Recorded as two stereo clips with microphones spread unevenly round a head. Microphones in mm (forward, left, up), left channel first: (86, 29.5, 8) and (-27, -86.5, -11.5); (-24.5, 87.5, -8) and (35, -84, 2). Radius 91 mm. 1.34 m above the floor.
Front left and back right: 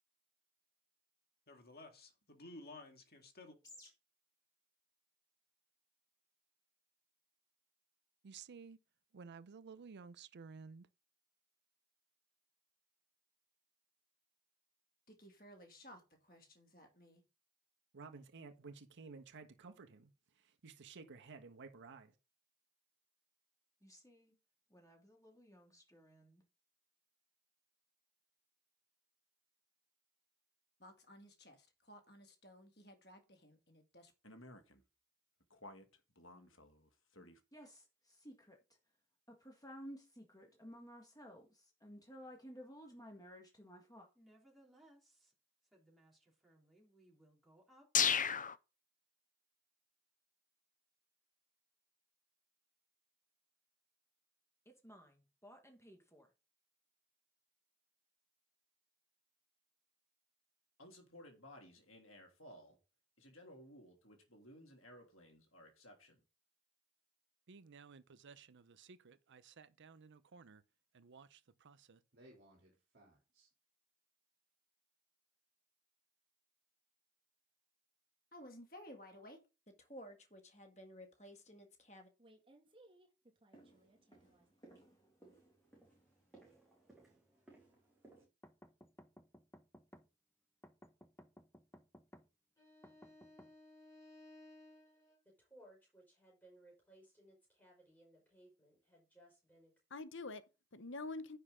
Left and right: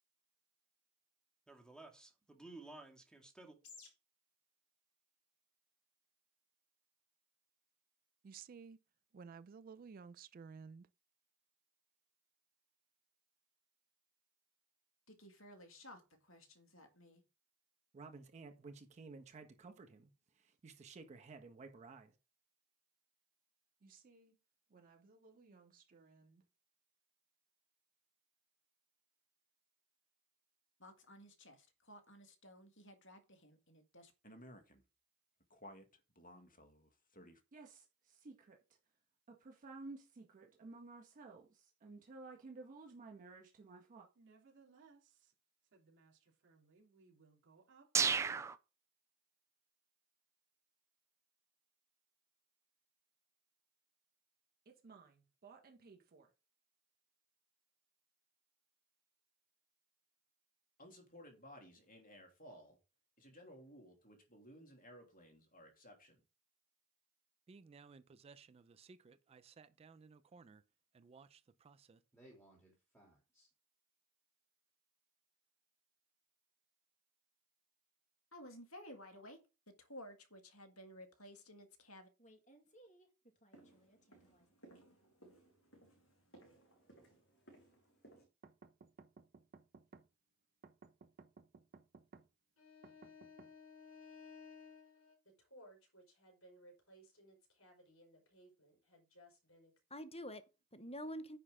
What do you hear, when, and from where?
1.5 s a man speaking: 25° left, 2 m
3.6 s a bird: 115° left, 5.5 m
8.2 s a woman speaking: 115° right, 0.7 m
15.1 s a woman speaking: 95° left, 2.5 m
17.9 s a man speaking: 125° right, 1.4 m
23.8 s a woman speaking: 25° right, 3 m
30.8 s a woman speaking: 85° left, 1.9 m
34.2 s a man speaking: 60° left, 1.6 m
37.5 s a woman speaking: 25° right, 1.7 m
44.1 s a woman speaking: 45° right, 3.5 m
48.0 s a whoosh: 5° left, 0.6 m
54.6 s a woman speaking: 30° right, 2 m
60.8 s a man speaking: 65° left, 3 m
67.5 s a man speaking: 130° right, 0.9 m
72.1 s a man speaking: 170° right, 3 m
78.3 s a woman speaking: 95° left, 2 m
79.7 s a woman speaking: 100° left, 1.7 m
82.2 s a woman speaking: 160° left, 2.5 m
83.5 s footsteps: 110° left, 6 m; by 88.3 s 145° left, 5 m
88.4 s knocking: 30° right, 1.1 m
92.6 s a violin: 120° left, 5 m
95.2 s a woman speaking: 125° left, 5 m
99.9 s a woman speaking: 50° left, 0.9 m